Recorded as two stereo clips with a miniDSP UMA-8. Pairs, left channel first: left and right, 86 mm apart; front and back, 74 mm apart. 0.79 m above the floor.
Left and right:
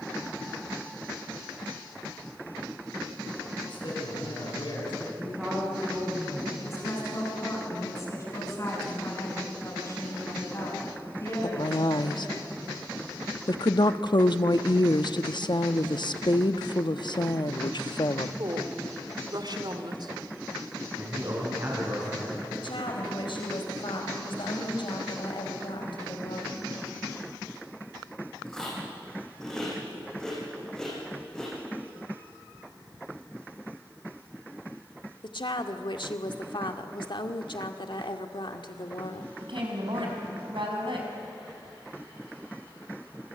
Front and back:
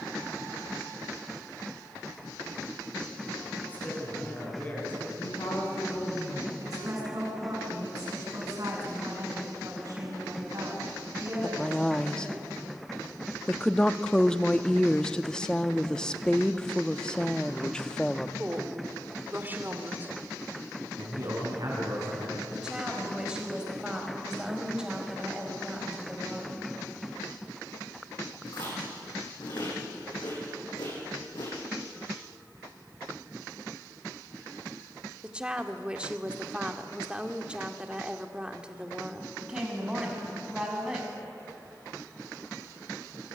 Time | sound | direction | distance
3.7 | a man speaking | 65° left | 7.5 m
5.2 | a woman speaking | 10° right | 6.5 m
6.6 | a woman speaking | 140° left | 8 m
11.4 | a woman speaking | 75° left | 0.9 m
18.4 | a woman speaking | 120° right | 2.5 m
21.0 | a man speaking | 140° right | 6 m
22.5 | a woman speaking | 100° left | 4.5 m
28.5 | chewing | 5° left | 8.5 m
35.2 | a woman speaking | 105° left | 1.7 m
39.4 | a woman speaking | 100° right | 6 m